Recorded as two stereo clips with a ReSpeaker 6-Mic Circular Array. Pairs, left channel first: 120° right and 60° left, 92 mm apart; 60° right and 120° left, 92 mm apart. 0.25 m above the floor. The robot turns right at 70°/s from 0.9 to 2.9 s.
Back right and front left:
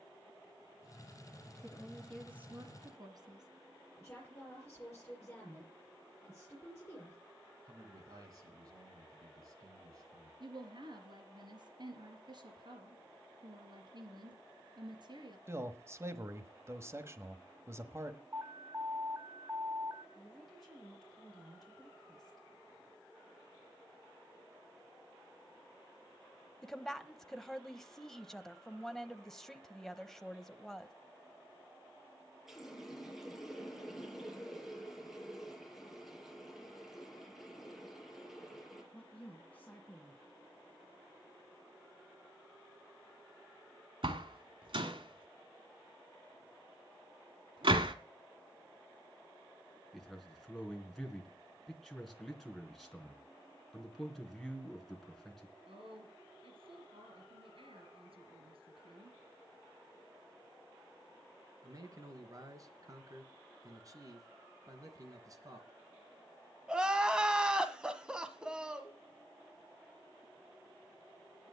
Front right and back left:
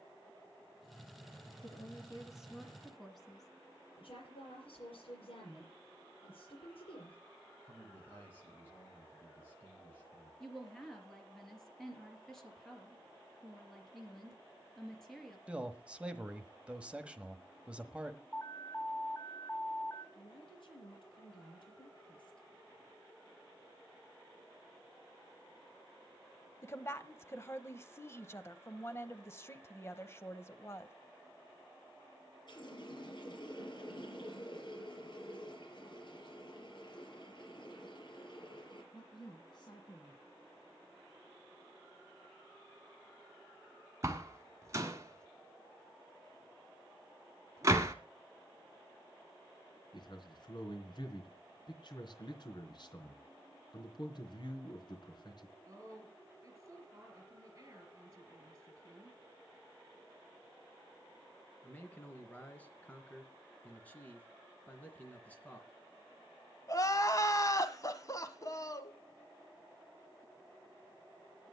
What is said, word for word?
It only gives smart proportions. Jack Bauer has worse to examine. It's too pretty to give. Covered with ice, it was only to be distinguished from. You will have, like Venice, an artificial power, or, like England, a material power. Still, slavery, though sectional, was a part. Why don't you not come down to breakfast? The combatants could hardly see each other from one end of the street to the other, short as it was. Not you, Sarpedon. It has the flowing, vivid, picturesque literary style, from the point of view of the prophetic. Oh, it's so far up in the air, answered old Mister King. A man can only rise, conquer, and achieve by lifting up his thought. Ah!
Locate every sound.
1.6 s a woman speaking: 65° right, 2.5 m; by 3.5 s 25° left, 2.5 m
4.0 s a woman speaking: 45° right, 6 m
7.6 s a man speaking: 10° left, 9.5 m
10.4 s a woman speaking: 25° left, 4 m
15.5 s a man speaking: 55° left, 1.2 m
18.3 s an alarm: 5° left, 1.4 m
20.1 s a woman speaking: 30° right, 6.5 m
26.6 s a woman speaking: 35° right, 1.0 m
32.5 s a running tap: 25° right, 4 m
38.9 s a woman speaking: 50° right, 2.5 m
44.0 s a door slam: 65° left, 1.3 m
49.9 s a man speaking: 30° right, 3.5 m
55.7 s a woman speaking: 60° left, 3.5 m
61.6 s a man speaking: 10° left, 2.5 m
66.7 s crying: 20° right, 1.4 m